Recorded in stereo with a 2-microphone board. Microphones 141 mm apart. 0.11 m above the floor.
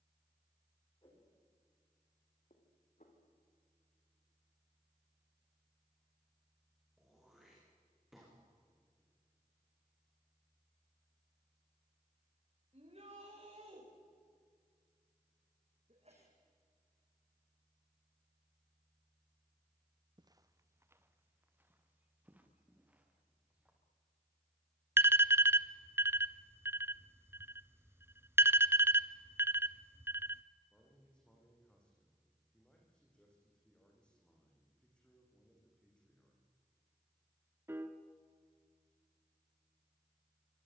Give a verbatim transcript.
Following a smiling customer, he might have suggested to the artist's mind a picture of one of the patriarchs.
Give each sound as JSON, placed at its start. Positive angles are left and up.
{"t": 1.0, "sound": "a whoosh", "side_deg": 40, "distance_m": 9.5}
{"t": 2.5, "sound": "dishes clattering", "side_deg": 60, "distance_m": 5.5}
{"t": 7.0, "sound": "throat clearing", "side_deg": 0, "distance_m": 7.0}
{"t": 12.7, "sound": "a shout", "side_deg": -45, "distance_m": 9.0}
{"t": 15.9, "sound": "a sneeze", "side_deg": -50, "distance_m": 7.5}
{"t": 20.2, "sound": "footsteps", "side_deg": -30, "distance_m": 1.2}
{"t": 25.0, "sound": "an alarm", "side_deg": -20, "distance_m": 0.9}
{"t": 30.7, "sound": "a man speaking", "side_deg": 5, "distance_m": 8.0}
{"t": 37.7, "sound": "a piano", "side_deg": -15, "distance_m": 1.2}